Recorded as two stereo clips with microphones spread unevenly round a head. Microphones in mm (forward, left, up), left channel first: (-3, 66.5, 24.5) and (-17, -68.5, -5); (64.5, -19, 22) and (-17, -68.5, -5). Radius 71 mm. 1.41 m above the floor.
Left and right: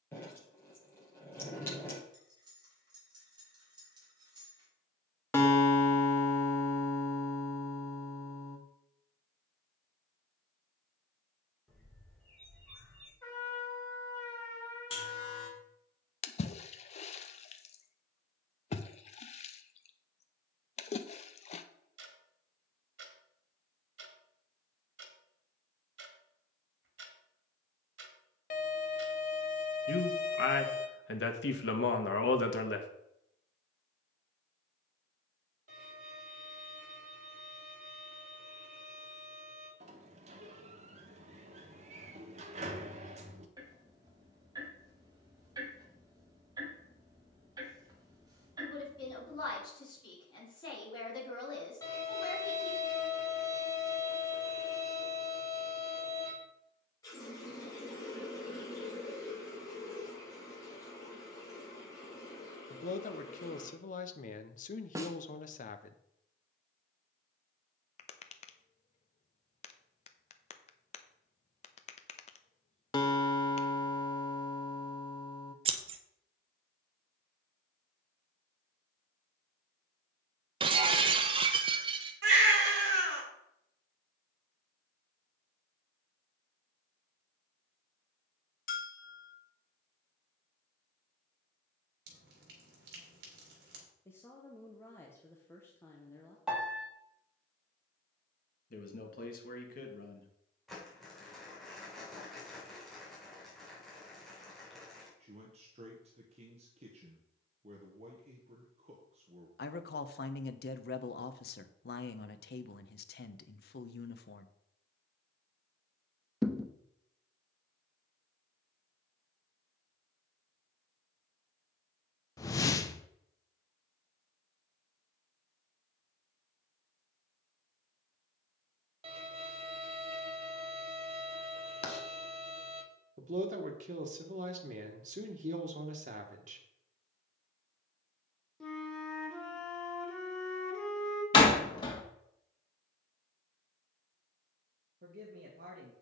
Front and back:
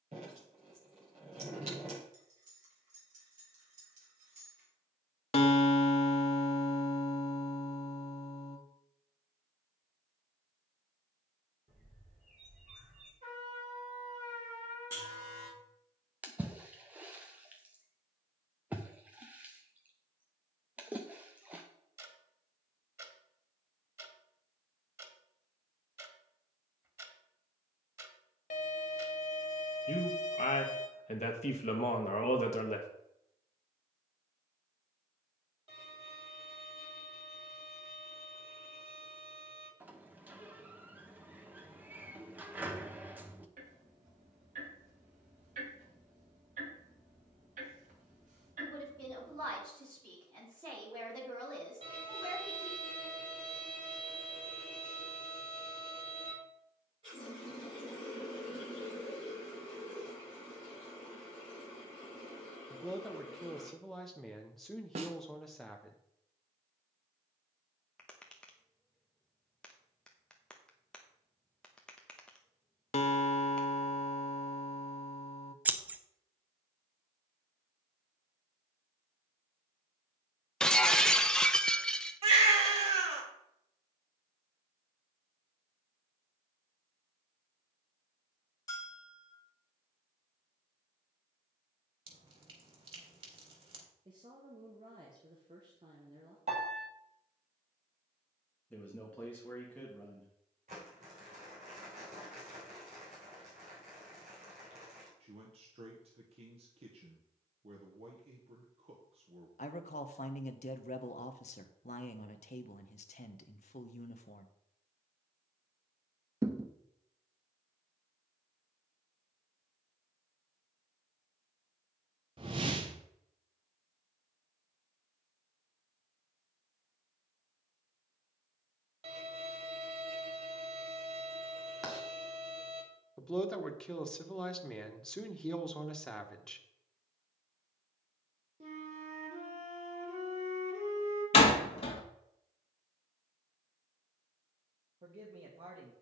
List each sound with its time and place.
0.1 s dripping: 155° left, 6 m
2.1 s cutlery clinking: 160° right, 4 m
5.3 s a guitar: 5° left, 1.3 m
11.7 s a bird: 170° left, 5 m
13.2 s a trumpet: 150° left, 3.5 m
14.9 s a buzzer: 140° left, 4.5 m
16.2 s a splash: 135° left, 0.7 m
22.0 s ticking: 80° right, 1.8 m
28.5 s a violin: 45° left, 1.2 m
29.9 s a man speaking: 75° left, 1.4 m
35.7 s a violin: 125° right, 3.5 m
39.8 s a sliding door: 65° right, 1.0 m
43.6 s ticking: 165° right, 2.5 m
48.6 s a woman speaking: 145° left, 5 m
51.8 s a violin: 150° left, 2.5 m
57.0 s a running tap: 150° left, 5.5 m
62.7 s a man speaking: 125° left, 0.9 m
65.0 s a snare drum: 165° right, 0.9 m
68.0 s tapping: 100° left, 0.7 m
72.9 s a guitar: 15° left, 0.8 m
75.7 s scissors: 60° right, 0.7 m
80.6 s breaking glass: 35° right, 0.6 m
82.2 s a baby crying: 120° right, 3 m
88.7 s a bell: 90° left, 1.1 m
92.1 s dripping: 115° right, 3 m
94.0 s a woman speaking: 160° left, 1.4 m
96.5 s a piano: straight behind, 3 m
98.7 s a man speaking: 115° left, 1.8 m
100.7 s crumpling: 170° left, 3.5 m
105.2 s a man speaking: 140° right, 1.4 m
109.6 s a man speaking: 60° left, 0.8 m
116.4 s a thud: 140° left, 0.7 m
122.4 s a whoosh: 145° left, 0.5 m
129.0 s a violin: 145° right, 1.6 m
131.8 s writing: 110° left, 1.4 m
133.2 s a man speaking: 50° right, 1.1 m
138.6 s a flute: 160° left, 1.7 m
141.3 s a door slam: 30° left, 1.5 m
145.0 s a man speaking: 120° right, 2 m